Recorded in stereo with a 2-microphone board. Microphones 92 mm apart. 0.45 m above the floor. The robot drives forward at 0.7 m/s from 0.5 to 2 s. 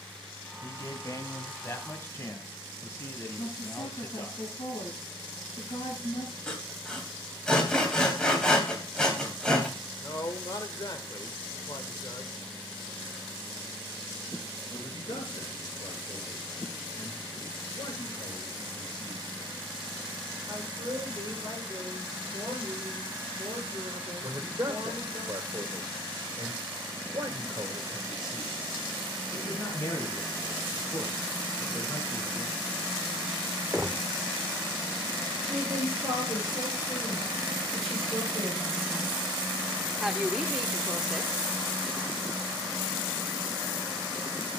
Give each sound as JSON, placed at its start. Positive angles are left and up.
{"t": 0.6, "sound": "a man speaking", "side_deg": 40, "distance_m": 1.9}
{"t": 3.4, "sound": "a woman speaking", "side_deg": 60, "distance_m": 4.0}
{"t": 6.5, "sound": "sawing", "side_deg": 10, "distance_m": 3.5}
{"t": 10.0, "sound": "a man speaking", "side_deg": 45, "distance_m": 1.2}
{"t": 14.7, "sound": "a man speaking", "side_deg": 55, "distance_m": 7.5}
{"t": 20.5, "sound": "a woman speaking", "side_deg": -45, "distance_m": 6.5}
{"t": 24.2, "sound": "a man speaking", "side_deg": -45, "distance_m": 1.9}
{"t": 29.3, "sound": "a man speaking", "side_deg": 30, "distance_m": 4.5}
{"t": 33.7, "sound": "knocking", "side_deg": -20, "distance_m": 1.1}
{"t": 35.4, "sound": "a woman speaking", "side_deg": 0, "distance_m": 9.5}
{"t": 40.0, "sound": "a woman speaking", "side_deg": -5, "distance_m": 0.7}